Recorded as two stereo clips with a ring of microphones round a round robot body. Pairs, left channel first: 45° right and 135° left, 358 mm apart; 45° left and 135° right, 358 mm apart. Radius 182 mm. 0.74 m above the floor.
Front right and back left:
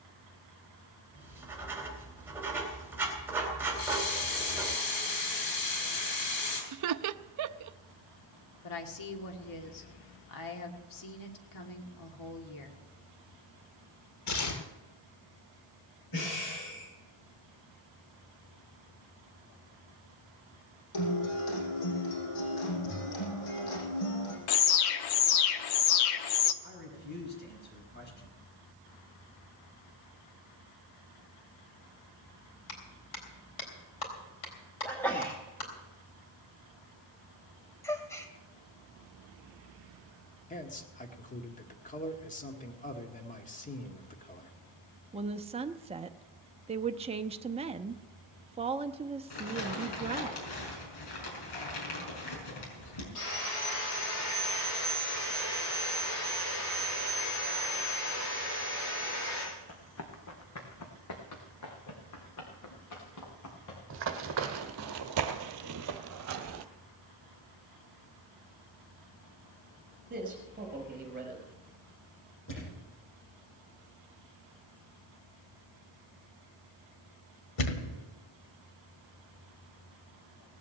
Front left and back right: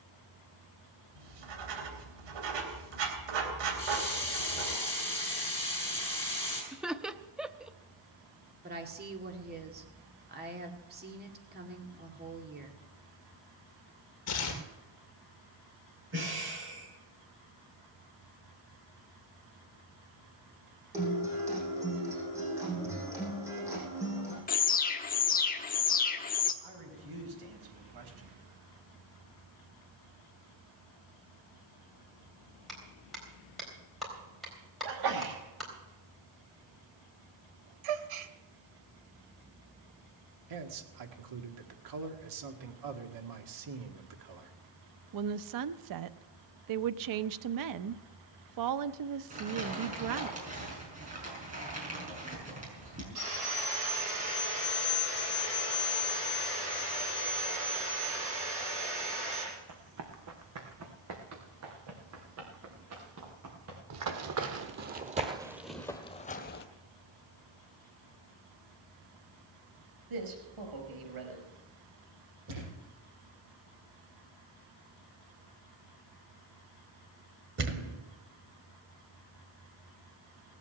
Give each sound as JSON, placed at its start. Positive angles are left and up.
{"t": 1.1, "sound": "writing", "azimuth_deg": -140, "distance_m": 3.5}
{"t": 3.8, "sound": "a running tap", "azimuth_deg": -40, "distance_m": 5.5}
{"t": 6.7, "sound": "laughter", "azimuth_deg": 140, "distance_m": 0.6}
{"t": 8.6, "sound": "a woman speaking", "azimuth_deg": -70, "distance_m": 1.9}
{"t": 14.3, "sound": "tearing paper", "azimuth_deg": 0, "distance_m": 2.5}
{"t": 16.1, "sound": "breathing", "azimuth_deg": -75, "distance_m": 7.5}
{"t": 20.9, "sound": "a guitar", "azimuth_deg": -55, "distance_m": 5.5}
{"t": 24.5, "sound": "an alarm", "azimuth_deg": -20, "distance_m": 0.9}
{"t": 26.6, "sound": "a man speaking", "azimuth_deg": -105, "distance_m": 4.5}
{"t": 32.7, "sound": "a clap", "azimuth_deg": -45, "distance_m": 4.0}
{"t": 34.9, "sound": "a sneeze", "azimuth_deg": -130, "distance_m": 1.5}
{"t": 37.8, "sound": "a gasp", "azimuth_deg": -125, "distance_m": 1.2}
{"t": 40.5, "sound": "a man speaking", "azimuth_deg": -115, "distance_m": 1.8}
{"t": 45.1, "sound": "a woman speaking", "azimuth_deg": -155, "distance_m": 0.7}
{"t": 49.3, "sound": "crumpling", "azimuth_deg": -65, "distance_m": 5.0}
{"t": 53.1, "sound": "sawing", "azimuth_deg": -80, "distance_m": 9.5}
{"t": 59.7, "sound": "running footsteps", "azimuth_deg": -95, "distance_m": 2.5}
{"t": 63.9, "sound": "running footsteps", "azimuth_deg": -170, "distance_m": 1.4}
{"t": 70.1, "sound": "a man speaking", "azimuth_deg": -160, "distance_m": 5.0}
{"t": 72.5, "sound": "a thud", "azimuth_deg": -100, "distance_m": 6.0}
{"t": 77.6, "sound": "a thud", "azimuth_deg": -75, "distance_m": 1.8}